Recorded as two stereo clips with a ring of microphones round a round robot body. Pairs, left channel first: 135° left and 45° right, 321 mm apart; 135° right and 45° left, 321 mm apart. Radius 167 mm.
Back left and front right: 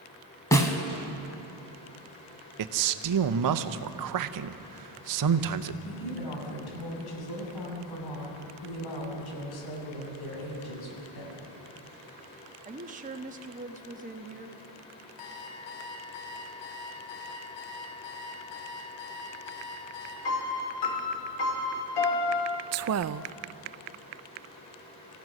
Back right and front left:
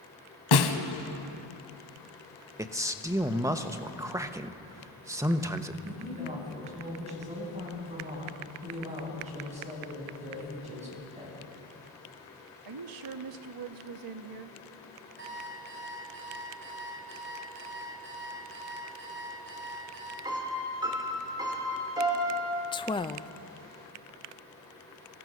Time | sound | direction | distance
0.5 | a snare drum | 145° right | 1.6 m
2.6 | a man speaking | 35° right | 0.9 m
5.8 | a woman speaking | 115° left | 6.5 m
12.7 | a woman speaking | 25° left | 1.2 m
15.2 | an alarm clock | 105° left | 4 m
20.2 | a piano | 125° left | 2.5 m
22.7 | a woman speaking | 65° right | 0.5 m